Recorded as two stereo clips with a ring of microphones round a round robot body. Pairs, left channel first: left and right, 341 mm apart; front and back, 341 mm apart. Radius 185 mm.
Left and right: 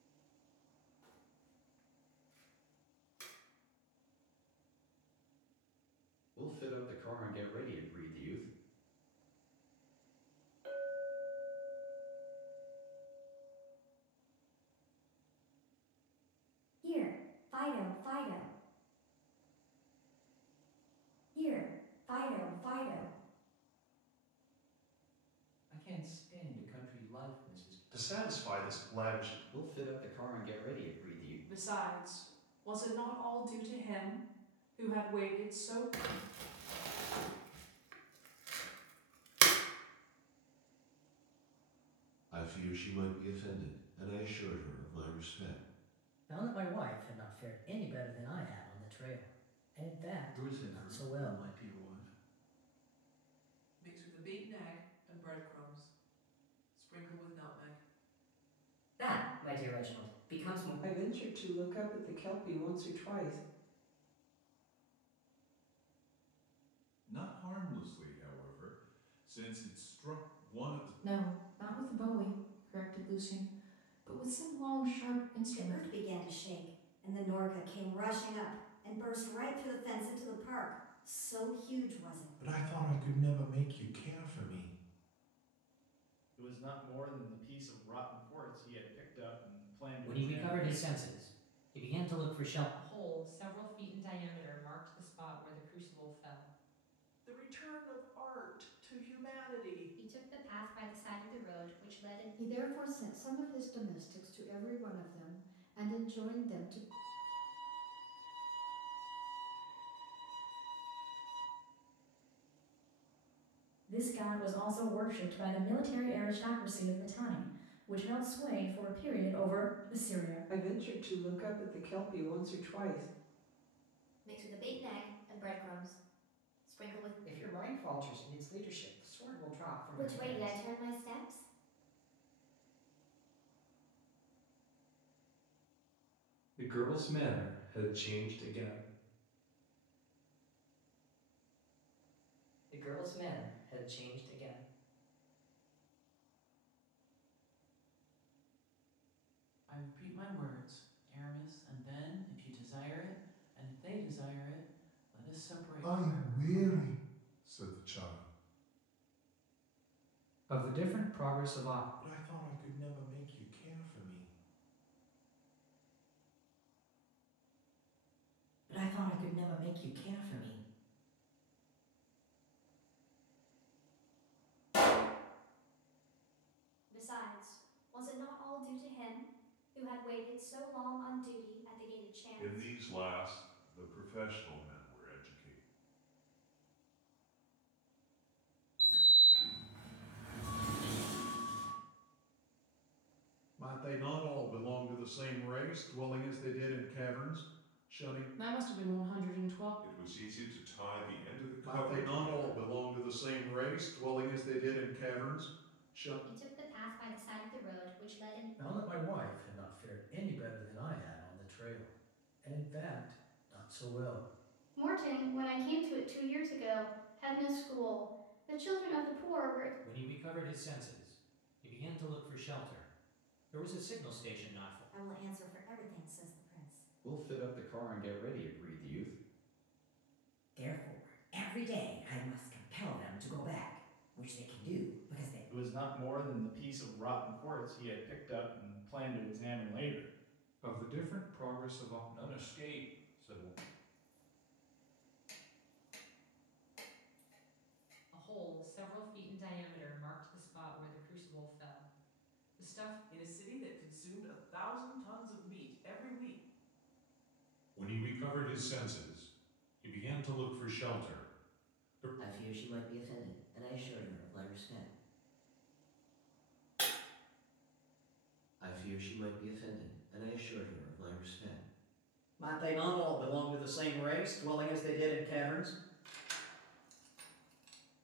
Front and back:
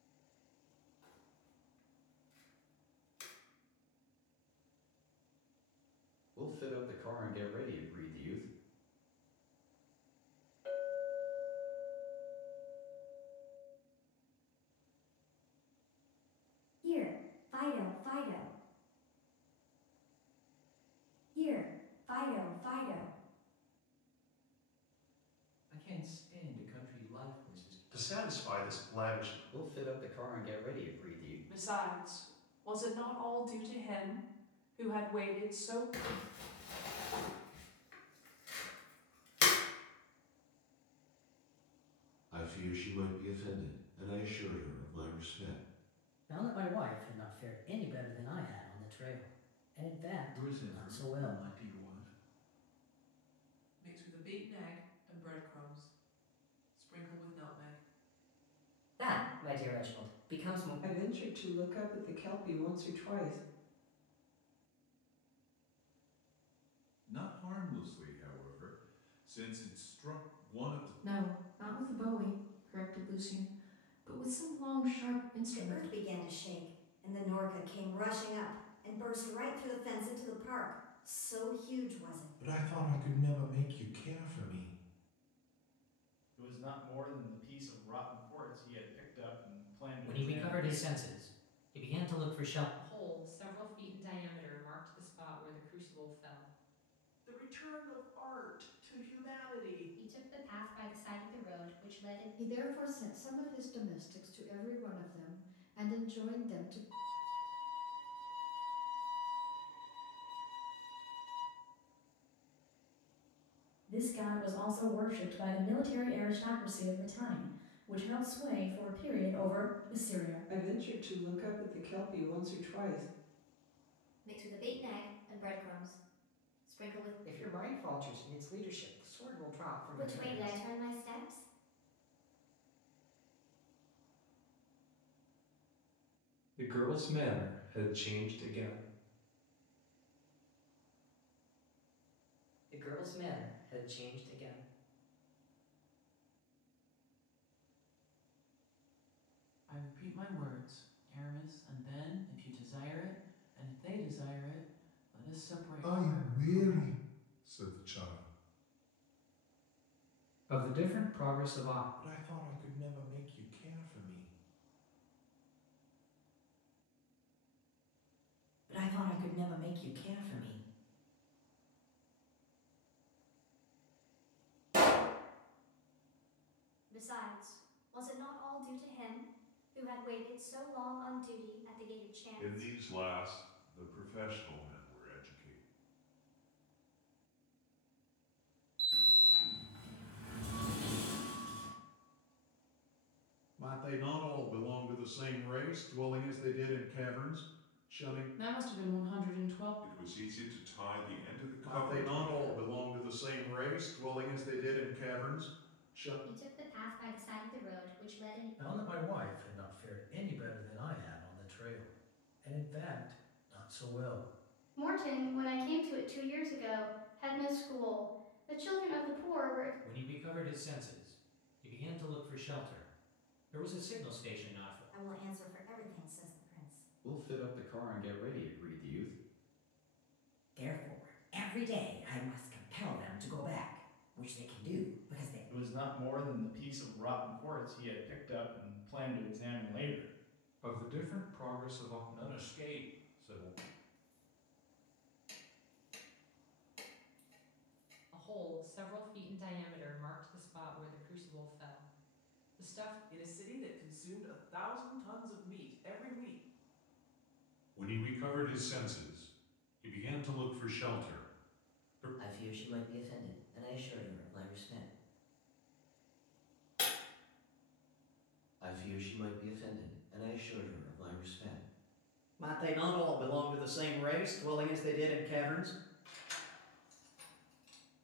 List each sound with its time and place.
1.0 s crumpling: 10° left, 1.5 m
6.4 s a man speaking: 115° left, 0.9 m
10.7 s a clink: 95° right, 1.0 m
16.8 s a woman speaking: 25° right, 1.0 m
21.4 s a woman speaking: 170° left, 1.1 m
25.7 s a man speaking: 10° left, 1.5 m
27.9 s a man speaking: 15° right, 1.4 m
29.5 s a man speaking: 95° left, 1.8 m
31.4 s a woman speaking: 85° right, 1.3 m
35.9 s crumpling: 60° right, 0.6 m
42.3 s a man speaking: straight behind, 1.3 m
46.3 s a man speaking: 5° right, 0.9 m
50.3 s a man speaking: 50° right, 1.5 m
53.8 s a woman speaking: 35° right, 1.6 m
59.0 s a man speaking: 120° left, 1.0 m
60.8 s a woman speaking: 15° left, 1.8 m
67.1 s a man speaking: 45° left, 0.9 m
71.0 s a woman speaking: 110° right, 1.0 m
75.5 s a woman speaking: 55° left, 1.4 m
82.4 s a man speaking: straight ahead, 1.9 m
86.4 s a man speaking: 40° left, 1.8 m
90.0 s a man speaking: 20° left, 1.0 m
92.8 s a woman speaking: 40° left, 1.6 m
97.3 s a woman speaking: straight ahead, 1.5 m
100.0 s a woman speaking: 40° right, 1.6 m
102.4 s a woman speaking: 35° right, 0.8 m
106.9 s a violin: 75° right, 1.6 m
113.9 s a woman speaking: 70° right, 1.3 m
120.5 s a woman speaking: 170° right, 1.1 m
124.2 s a woman speaking: 155° right, 1.5 m
127.2 s a man speaking: 75° left, 1.2 m
129.9 s a woman speaking: 20° left, 1.3 m
136.6 s a man speaking: 160° left, 0.8 m
142.7 s a man speaking: 25° left, 1.8 m
149.7 s a woman speaking: 20° right, 1.4 m
155.8 s a man speaking: 15° left, 1.0 m
160.5 s a man speaking: 25° right, 0.9 m
162.0 s a man speaking: 130° left, 0.9 m
168.7 s a man speaking: 45° left, 1.8 m
174.7 s a pop: 115° left, 0.8 m
176.9 s a woman speaking: 155° left, 1.0 m
182.4 s a man speaking: 10° left, 1.3 m
188.8 s a sliding door: 170° left, 0.6 m
193.6 s a man speaking: 10° left, 0.9 m
198.4 s a woman speaking: 25° right, 0.8 m
199.8 s a man speaking: 25° left, 1.2 m
201.6 s a man speaking: 105° right, 0.9 m
206.2 s a woman speaking: 120° right, 1.2 m
208.6 s a man speaking: 15° left, 1.3 m
214.8 s a woman speaking: 40° right, 1.3 m
219.8 s a man speaking: 160° right, 1.5 m
224.9 s a woman speaking: 25° left, 1.4 m
227.0 s a man speaking: 20° left, 0.9 m
230.6 s a woman speaking: 50° left, 1.0 m
235.5 s a man speaking: 155° right, 1.6 m
240.6 s a man speaking: 85° right, 0.8 m
242.1 s a man speaking: 165° right, 1.6 m
243.6 s chopping: 105° left, 0.9 m
248.1 s a woman speaking: 120° left, 0.9 m
253.1 s a woman speaking: 135° left, 0.8 m
257.8 s a man speaking: 25° left, 1.3 m
262.2 s a man speaking: 30° left, 1.1 m
266.8 s breaking glass: 5° left, 1.6 m
268.6 s a man speaking: 65° right, 1.7 m
272.4 s a man speaking: 145° left, 0.9 m
276.1 s keys jangling: 65° right, 0.7 m